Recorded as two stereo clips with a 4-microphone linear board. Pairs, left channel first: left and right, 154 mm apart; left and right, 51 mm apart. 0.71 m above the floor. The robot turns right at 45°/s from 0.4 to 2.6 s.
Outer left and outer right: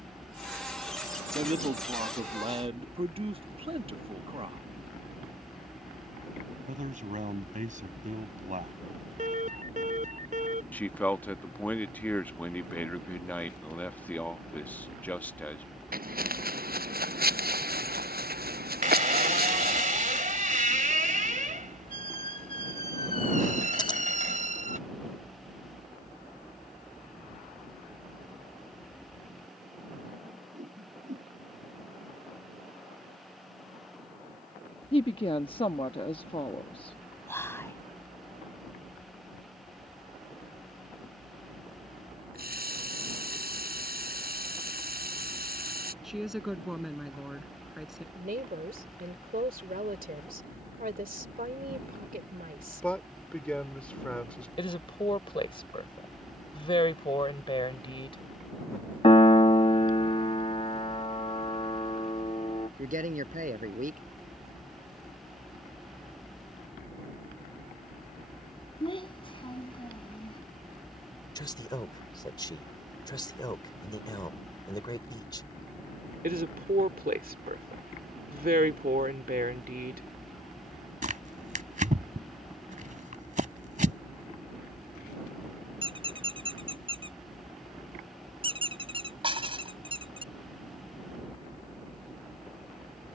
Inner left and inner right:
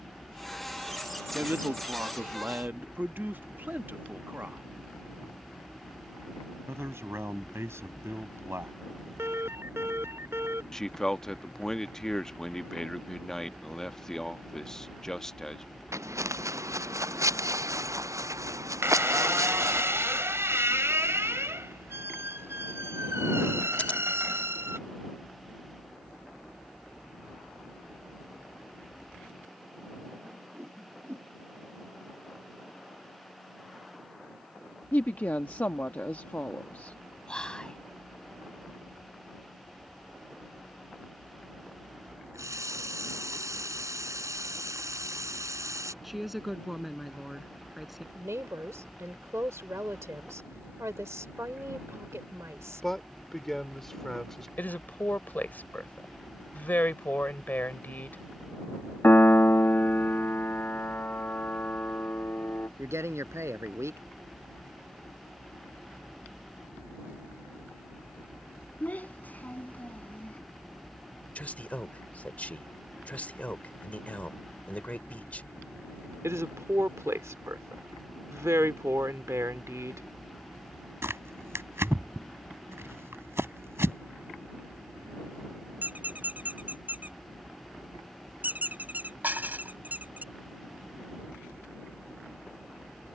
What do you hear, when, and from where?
1.3 s a man speaking: 120° right; by 4.6 s 60° right
6.7 s a man speaking: 55° right (ahead or behind)
9.2 s an alarm: 55° right (ahead or behind)
10.7 s a man speaking: 10° left (ahead or behind)
15.9 s footsteps: 70° right (ahead or behind); by 19.8 s 85° right
18.8 s a squeak: 55° right (ahead or behind)
23.8 s scissors: 25° left (ahead or behind)
30.2 s a whoosh: 55° right (ahead or behind)
34.9 s a woman speaking: 35° left (ahead or behind)
37.3 s whispering: 15° left (ahead or behind)
42.3 s a running tap: 85° right
46.0 s a woman speaking: centre (ahead or behind)
48.1 s a woman speaking: 65° right (ahead or behind)
52.8 s a man speaking: 10° left (ahead or behind)
54.6 s a woman speaking: 35° left (ahead or behind)
59.0 s a piano: 40° left (ahead or behind)
62.8 s a man speaking: 60° right (ahead or behind)
68.8 s a child speaking: 35° left (ahead or behind)
71.3 s a man speaking: 25° left (ahead or behind)
76.2 s a woman speaking: 70° right (ahead or behind)
81.0 s tearing paper: 55° right (ahead or behind)
85.8 s a squeak: 35° right (ahead or behind)
89.2 s dishes clattering: 35° right (ahead or behind)